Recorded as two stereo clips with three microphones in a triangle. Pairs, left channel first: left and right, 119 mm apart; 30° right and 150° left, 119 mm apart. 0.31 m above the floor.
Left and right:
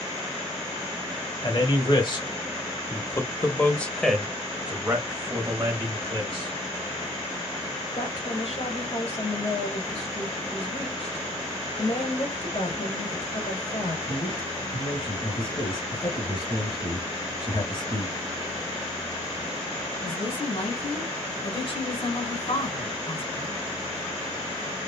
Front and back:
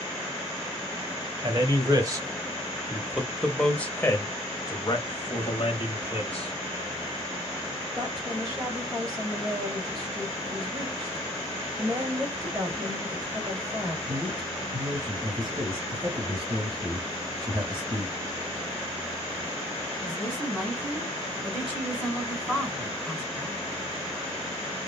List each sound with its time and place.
1.4 s a man speaking: 115° left, 1.4 m; by 6.5 s 40° right, 1.7 m
8.0 s a woman speaking: 95° left, 3.5 m
14.1 s a man speaking: 120° left, 2.5 m
20.0 s a woman speaking: 70° left, 2.0 m